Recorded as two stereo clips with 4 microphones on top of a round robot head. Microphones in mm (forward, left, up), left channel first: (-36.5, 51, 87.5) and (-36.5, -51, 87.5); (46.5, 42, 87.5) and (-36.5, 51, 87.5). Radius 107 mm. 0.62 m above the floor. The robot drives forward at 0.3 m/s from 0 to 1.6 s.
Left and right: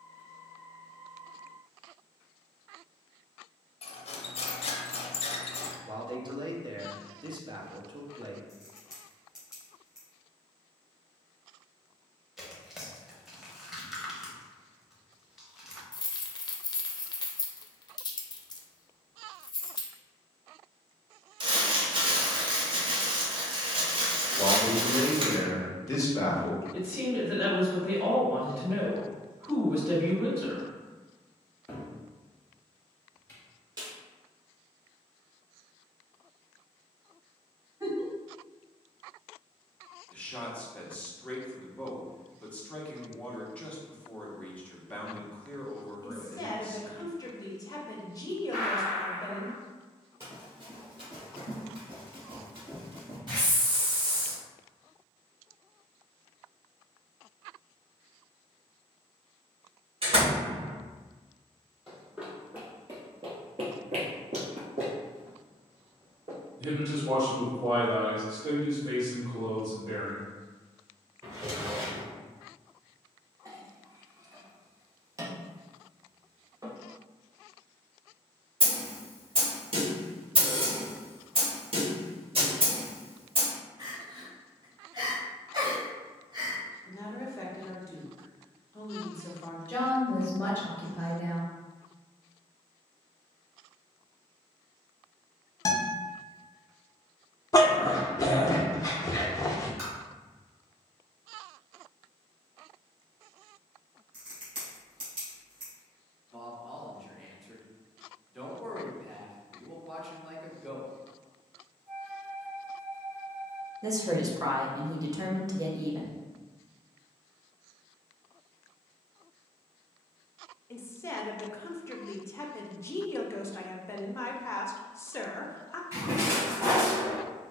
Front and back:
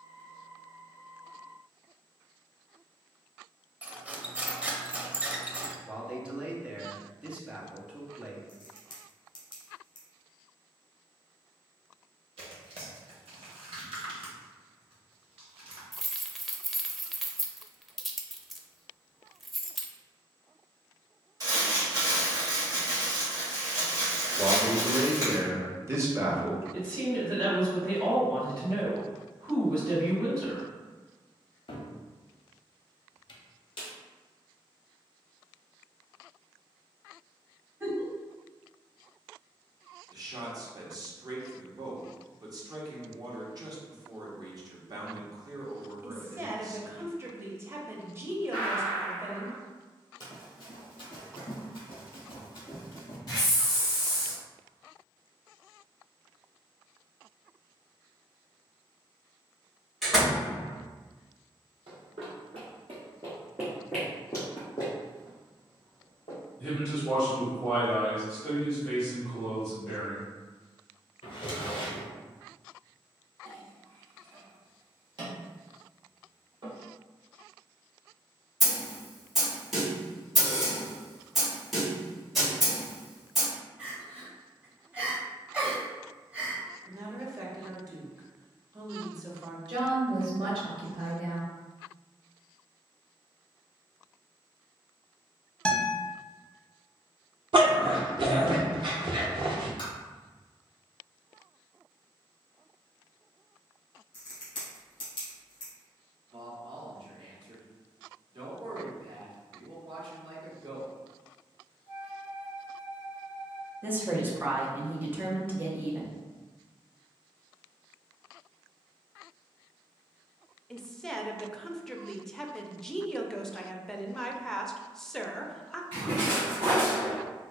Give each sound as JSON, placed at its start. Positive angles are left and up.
{"t": 3.8, "sound": "cutlery clinking", "azimuth_deg": 100, "distance_m": 0.6}
{"t": 5.8, "sound": "a man speaking", "azimuth_deg": -115, "distance_m": 0.8}
{"t": 8.5, "sound": "a crack", "azimuth_deg": -5, "distance_m": 0.7}
{"t": 12.4, "sound": "tearing paper", "azimuth_deg": -175, "distance_m": 0.7}
{"t": 15.9, "sound": "keys jangling", "azimuth_deg": 85, "distance_m": 0.6}
{"t": 21.4, "sound": "crumpling", "azimuth_deg": -125, "distance_m": 0.6}
{"t": 24.4, "sound": "a man speaking", "azimuth_deg": 135, "distance_m": 1.0}
{"t": 26.7, "sound": "a woman speaking", "azimuth_deg": -160, "distance_m": 1.7}
{"t": 31.7, "sound": "a cupboard door", "azimuth_deg": 15, "distance_m": 0.5}
{"t": 33.8, "sound": "a snare drum", "azimuth_deg": -30, "distance_m": 0.7}
{"t": 37.8, "sound": "a giggle", "azimuth_deg": -130, "distance_m": 1.7}
{"t": 40.1, "sound": "a man speaking", "azimuth_deg": 165, "distance_m": 1.0}
{"t": 46.0, "sound": "a woman speaking", "azimuth_deg": 125, "distance_m": 0.9}
{"t": 48.5, "sound": "a gunshot", "azimuth_deg": -25, "distance_m": 2.0}
{"t": 50.2, "sound": "running footsteps", "azimuth_deg": -20, "distance_m": 0.6}
{"t": 53.3, "sound": "a hiss", "azimuth_deg": -50, "distance_m": 1.6}
{"t": 60.0, "sound": "a door slam", "azimuth_deg": -95, "distance_m": 1.4}
{"t": 61.9, "sound": "running footsteps", "azimuth_deg": 180, "distance_m": 1.4}
{"t": 66.6, "sound": "a man speaking", "azimuth_deg": -80, "distance_m": 1.3}
{"t": 71.2, "sound": "a drawer", "azimuth_deg": -25, "distance_m": 0.9}
{"t": 73.5, "sound": "a clink", "azimuth_deg": -145, "distance_m": 0.8}
{"t": 78.6, "sound": "a snare drum", "azimuth_deg": -95, "distance_m": 1.4}
{"t": 83.8, "sound": "crying", "azimuth_deg": -115, "distance_m": 1.6}
{"t": 86.9, "sound": "a woman speaking", "azimuth_deg": 140, "distance_m": 1.1}
{"t": 89.7, "sound": "a woman speaking", "azimuth_deg": 160, "distance_m": 1.3}
{"t": 95.7, "sound": "a guitar", "azimuth_deg": 70, "distance_m": 0.8}
{"t": 97.5, "sound": "a dog barking", "azimuth_deg": 150, "distance_m": 0.6}
{"t": 99.8, "sound": "tapping", "azimuth_deg": -30, "distance_m": 1.6}
{"t": 104.1, "sound": "a crack", "azimuth_deg": -45, "distance_m": 1.7}
{"t": 106.3, "sound": "a man speaking", "azimuth_deg": 180, "distance_m": 1.2}
{"t": 111.9, "sound": "a flute", "azimuth_deg": -35, "distance_m": 1.4}
{"t": 113.8, "sound": "a woman speaking", "azimuth_deg": -130, "distance_m": 0.9}
{"t": 120.7, "sound": "a woman speaking", "azimuth_deg": 70, "distance_m": 0.6}
{"t": 125.9, "sound": "a splash", "azimuth_deg": -145, "distance_m": 0.6}